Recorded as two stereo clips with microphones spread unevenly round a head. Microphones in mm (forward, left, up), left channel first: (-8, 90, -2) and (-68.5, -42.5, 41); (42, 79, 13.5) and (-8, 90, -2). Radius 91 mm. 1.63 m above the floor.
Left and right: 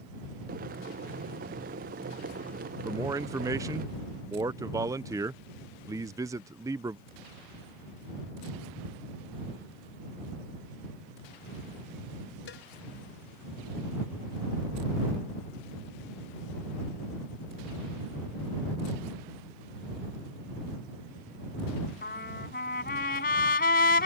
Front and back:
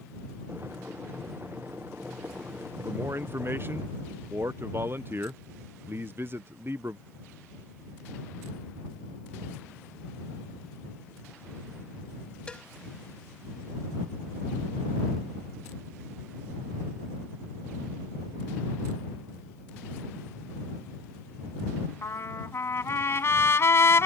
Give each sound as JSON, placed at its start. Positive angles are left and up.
{"t": 0.5, "sound": "boiling", "azimuth_deg": -115}
{"t": 2.9, "sound": "a man speaking", "azimuth_deg": -130}
{"t": 12.5, "sound": "a cowbell", "azimuth_deg": 40}
{"t": 22.0, "sound": "a trumpet", "azimuth_deg": 15}